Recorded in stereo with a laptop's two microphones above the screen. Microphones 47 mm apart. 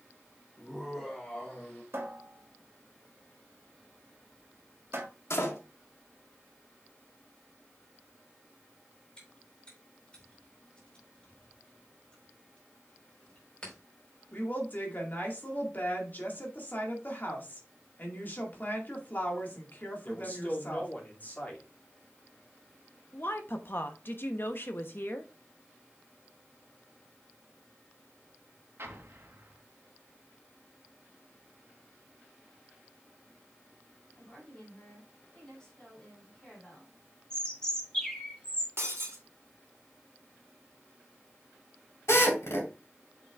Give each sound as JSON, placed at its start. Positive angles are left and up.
{"t": 0.6, "sound": "laughter", "side_deg": -5, "distance_m": 1.1}
{"t": 1.9, "sound": "a cupboard door", "side_deg": -60, "distance_m": 1.9}
{"t": 5.3, "sound": "a door slam", "side_deg": 65, "distance_m": 1.7}
{"t": 9.2, "sound": "chewing", "side_deg": 25, "distance_m": 4.5}
{"t": 14.3, "sound": "a woman speaking", "side_deg": 45, "distance_m": 1.9}
{"t": 20.1, "sound": "a man speaking", "side_deg": 35, "distance_m": 2.5}
{"t": 23.1, "sound": "a woman speaking", "side_deg": 50, "distance_m": 0.9}
{"t": 28.8, "sound": "an explosion", "side_deg": -60, "distance_m": 1.4}
{"t": 34.1, "sound": "a woman speaking", "side_deg": 15, "distance_m": 5.0}
{"t": 37.3, "sound": "a bird", "side_deg": 15, "distance_m": 2.5}
{"t": 38.8, "sound": "breaking glass", "side_deg": -65, "distance_m": 1.4}
{"t": 42.1, "sound": "a drill", "side_deg": 65, "distance_m": 2.5}